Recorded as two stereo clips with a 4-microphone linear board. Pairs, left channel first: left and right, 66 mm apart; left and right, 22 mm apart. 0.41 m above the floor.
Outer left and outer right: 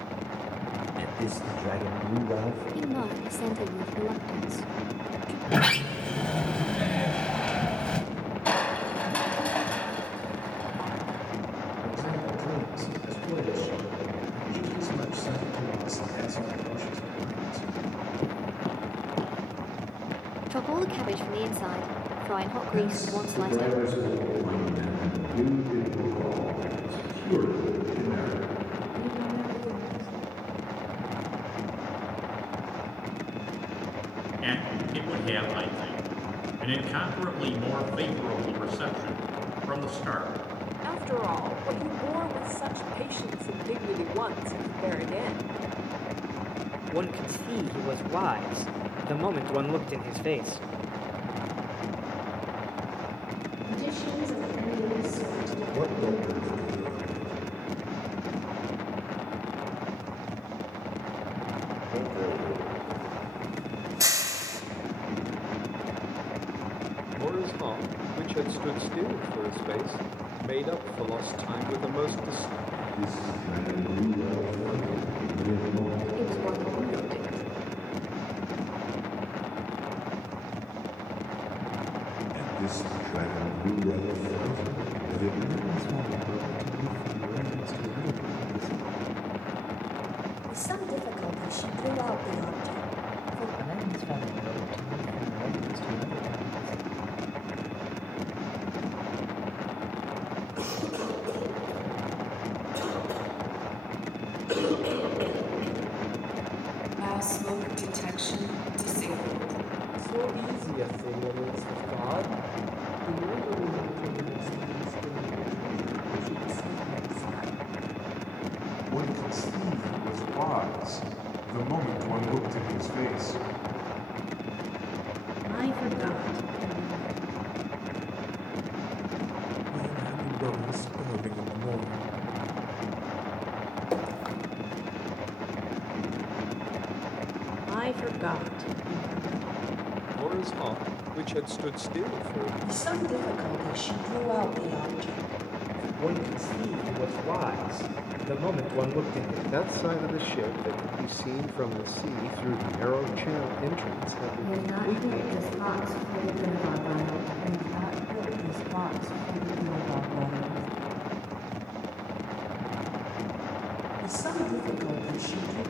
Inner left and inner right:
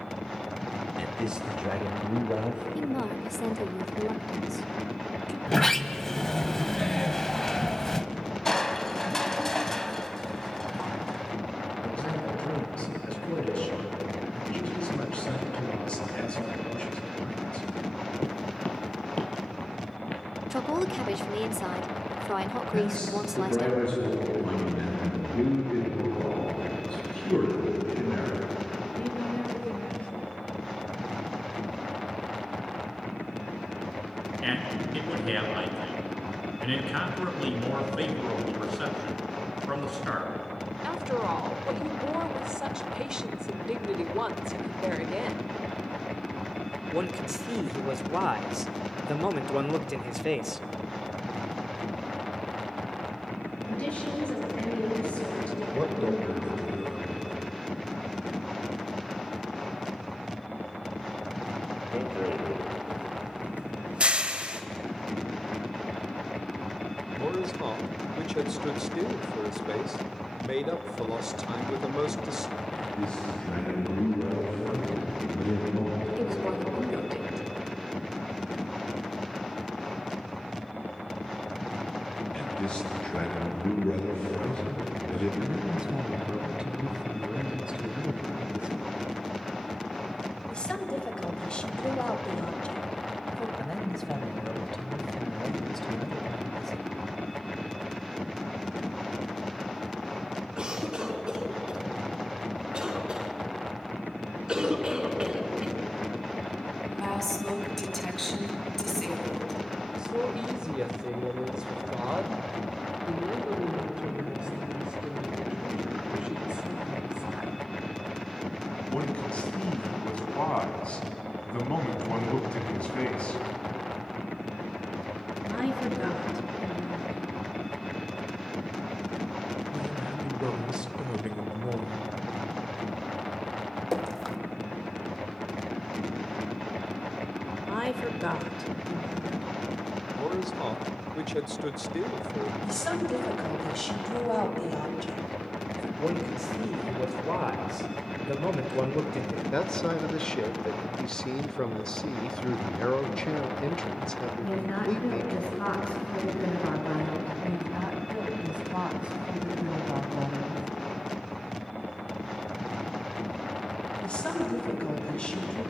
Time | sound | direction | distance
1.0 | a man speaking | 30° right (ahead or behind) | 0.9 m
2.8 | a woman speaking | centre (ahead or behind) | 0.8 m
5.5 | a sliding door | 15° left (ahead or behind) | 1.1 m
8.4 | crushing | 20° left (ahead or behind) | 1.3 m
11.8 | a man speaking | 55° left (ahead or behind) | 5.5 m
18.2 | footsteps | 60° left (ahead or behind) | 1.0 m
20.5 | a woman speaking | 20° right (ahead or behind) | 0.7 m
22.7 | a man speaking | 50° left (ahead or behind) | 8.5 m
29.0 | a woman speaking | 85° left | 7 m
34.4 | a man speaking | 5° left (ahead or behind) | 4.5 m
40.8 | a woman speaking | 35° right (ahead or behind) | 1.1 m
46.9 | a man speaking | 20° right (ahead or behind) | 0.8 m
53.7 | a woman speaking | 65° left (ahead or behind) | 8 m
55.7 | a man speaking | 45° right (ahead or behind) | 2 m
61.9 | a rattle | 60° right (ahead or behind) | 1.9 m
67.1 | a man speaking | 20° right (ahead or behind) | 1.0 m
72.7 | a man speaking | 55° left (ahead or behind) | 5 m
76.2 | a woman speaking | 20° right (ahead or behind) | 5 m
82.3 | a man speaking | 45° left (ahead or behind) | 7 m
85.4 | a man speaking | 50° right (ahead or behind) | 3.5 m
90.5 | a woman speaking | 45° left (ahead or behind) | 1.7 m
93.6 | a man speaking | 15° left (ahead or behind) | 1.7 m
100.6 | a cough | 40° right (ahead or behind) | 6 m
106.9 | a woman speaking | 15° left (ahead or behind) | 4.5 m
110.0 | a man speaking | 40° right (ahead or behind) | 1.3 m
113.0 | a woman speaking | 50° right (ahead or behind) | 4.5 m
118.9 | a man speaking | 55° left (ahead or behind) | 3 m
125.5 | a woman speaking | 5° right (ahead or behind) | 7 m
129.7 | a man speaking | 40° right (ahead or behind) | 1.4 m
133.9 | dripping | 15° left (ahead or behind) | 1.5 m
137.7 | a woman speaking | 15° right (ahead or behind) | 1.6 m
140.1 | a man speaking | centre (ahead or behind) | 0.8 m
142.6 | a woman speaking | 10° left (ahead or behind) | 3 m
146.0 | a man speaking | 15° right (ahead or behind) | 1.6 m
149.5 | a man speaking | 30° left (ahead or behind) | 0.9 m
154.4 | a woman speaking | 65° left (ahead or behind) | 5 m
157.4 | a woman speaking | 60° right (ahead or behind) | 3.5 m
164.0 | a woman speaking | 50° left (ahead or behind) | 3.5 m